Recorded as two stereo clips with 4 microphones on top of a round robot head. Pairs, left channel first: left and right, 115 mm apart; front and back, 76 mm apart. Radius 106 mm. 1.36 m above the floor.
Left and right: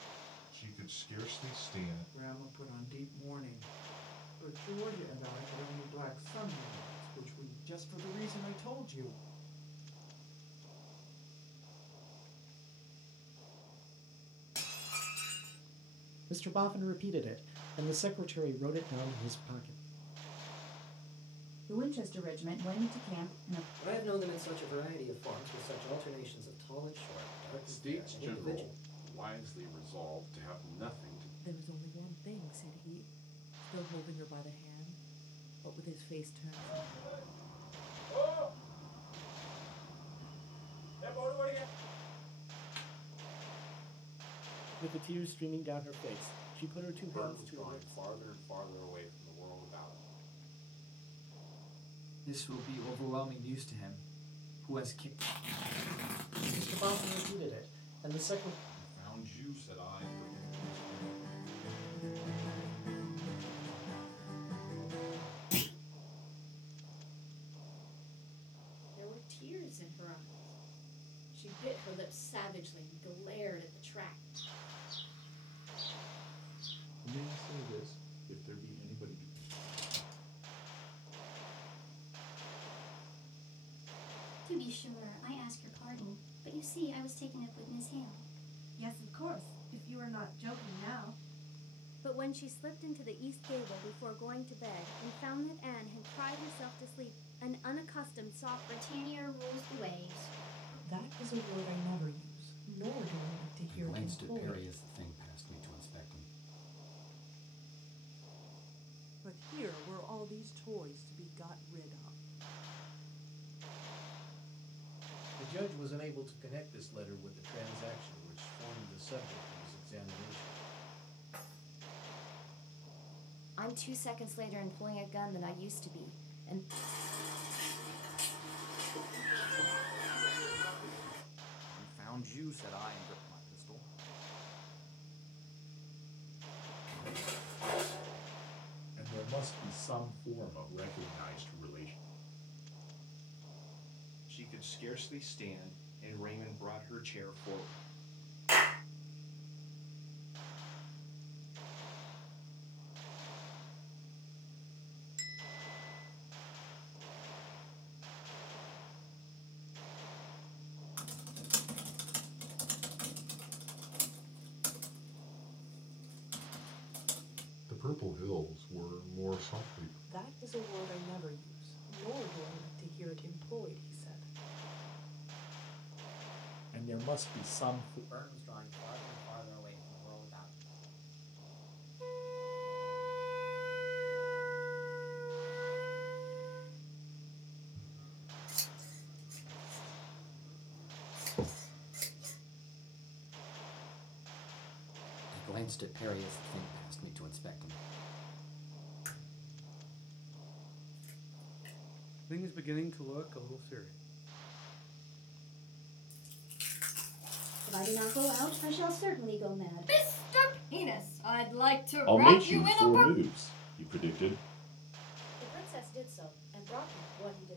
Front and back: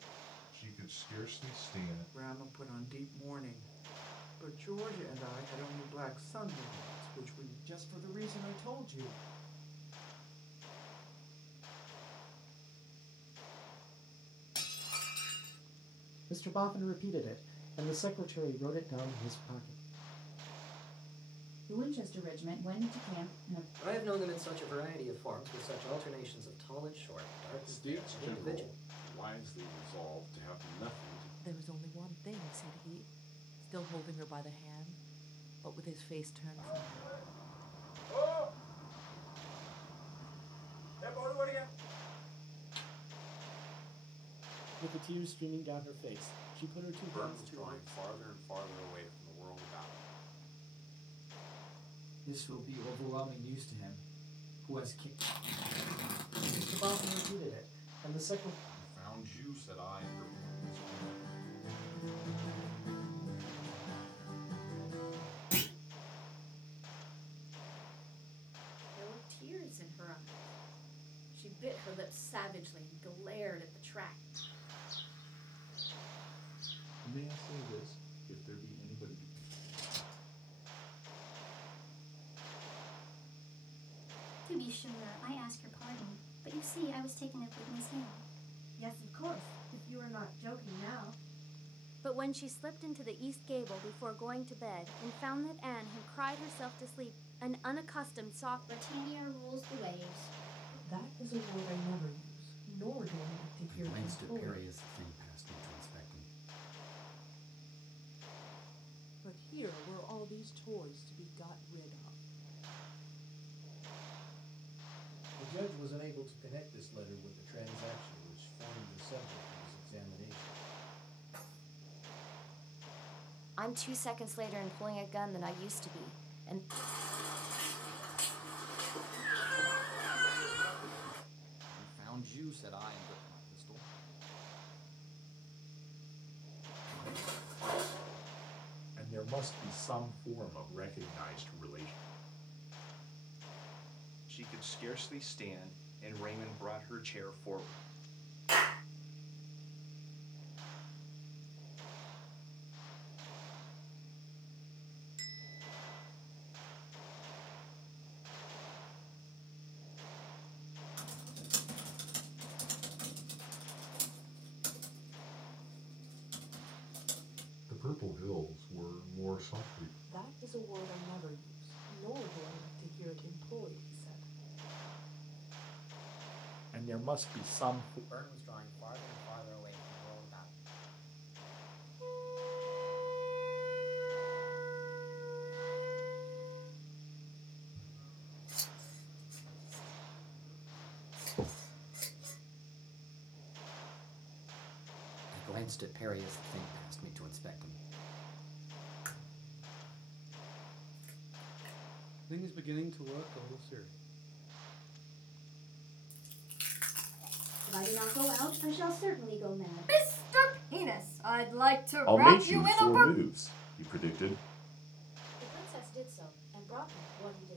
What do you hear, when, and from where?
0.5 s a man speaking: 140° right, 2.5 m
2.1 s a woman speaking: 85° left, 1.9 m
7.7 s a man speaking: 145° left, 1.2 m
14.6 s dishes clattering: 25° left, 1.0 m
16.3 s a man speaking: 55° right, 0.6 m
21.7 s a woman speaking: 160° right, 1.3 m
23.8 s a man speaking: 100° left, 1.8 m
27.6 s a man speaking: 10° right, 1.3 m
31.4 s a woman speaking: 80° left, 0.5 m
36.6 s a shout: 45° left, 1.4 m
42.8 s a snare drum: 15° right, 0.8 m
44.8 s a man speaking: 165° left, 0.6 m
47.1 s a man speaking: 90° left, 1.8 m
52.3 s a man speaking: 175° left, 3 m
55.2 s tearing paper: 10° left, 0.8 m
56.6 s a man speaking: 135° right, 1.7 m
58.6 s a man speaking: 90° left, 2 m
60.0 s a guitar: 10° left, 0.9 m
65.5 s a clunk: 65° left, 1.6 m
69.0 s a woman speaking: 110° left, 1.8 m
74.3 s a bird: 30° left, 0.7 m
77.0 s a man speaking: 45° right, 0.9 m
79.3 s scissors: 130° right, 1.8 m
84.5 s a woman speaking: 65° left, 2 m
88.8 s a woman speaking: 140° right, 3 m
92.0 s a woman speaking: 90° left, 0.5 m
98.7 s a woman speaking: 170° left, 3 m
100.8 s a woman speaking: 110° right, 1.2 m
103.7 s a man speaking: 135° left, 2 m
109.2 s a woman speaking: 25° right, 0.6 m
115.4 s a man speaking: straight behind, 1.6 m
121.3 s keys jangling: 170° right, 1.4 m
123.6 s a woman speaking: 90° left, 0.7 m
126.7 s a baby crying: 65° left, 2.5 m
131.7 s a man speaking: 160° left, 0.8 m
136.9 s a splash: 170° left, 3 m
139.0 s a man speaking: 75° left, 2 m
144.3 s a man speaking: 80° left, 1.8 m
148.5 s a clap: 160° right, 2.5 m
155.2 s a bell: 145° right, 1.3 m
161.0 s typing on a keyboard: 165° right, 1.9 m
167.7 s a man speaking: 140° right, 2.5 m
170.1 s a woman speaking: straight behind, 2.5 m
176.7 s a man speaking: 105° left, 0.8 m
178.1 s a man speaking: 35° left, 1.6 m
182.0 s a flute: straight behind, 0.9 m
187.8 s scissors: 130° right, 1.3 m
191.4 s a thud: straight behind, 3 m
195.3 s a man speaking: 140° left, 0.8 m
199.1 s a crack: 105° left, 2.0 m
202.3 s a man speaking: 165° left, 0.6 m
206.1 s chewing: 65° left, 1.0 m
207.7 s a woman speaking: 130° right, 1.5 m
209.9 s a shout: 120° left, 0.7 m
212.1 s a man speaking: 50° left, 0.9 m
215.4 s a woman speaking: 165° left, 3 m